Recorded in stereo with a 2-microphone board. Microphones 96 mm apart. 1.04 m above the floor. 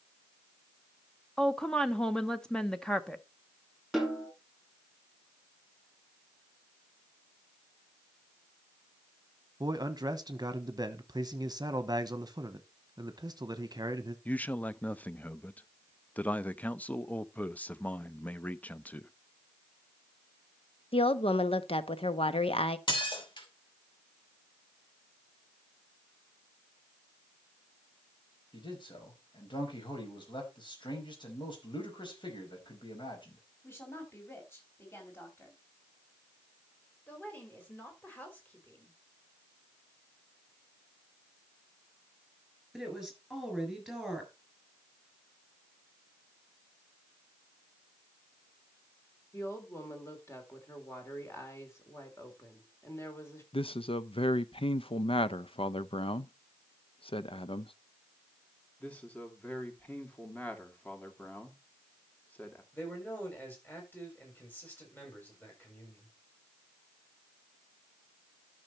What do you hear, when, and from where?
1.4 s a woman speaking: 10° left (ahead or behind), 0.9 m
3.9 s a snare drum: centre (ahead or behind), 8.5 m
9.6 s a man speaking: 45° right (ahead or behind), 0.9 m
14.2 s a man speaking: 15° left (ahead or behind), 0.6 m
20.9 s a woman speaking: 75° left (ahead or behind), 1.0 m
22.9 s dishes clattering: 55° left (ahead or behind), 3 m
28.5 s a man speaking: 55° left (ahead or behind), 5 m
33.6 s a woman speaking: 25° left (ahead or behind), 5 m
37.1 s a woman speaking: 20° left (ahead or behind), 4.5 m
42.7 s a woman speaking: centre (ahead or behind), 7 m
49.3 s a woman speaking: 30° left (ahead or behind), 3.5 m
53.5 s a man speaking: 70° left (ahead or behind), 0.7 m
58.8 s a man speaking: 15° left (ahead or behind), 2.5 m
62.7 s a man speaking: 15° left (ahead or behind), 6.5 m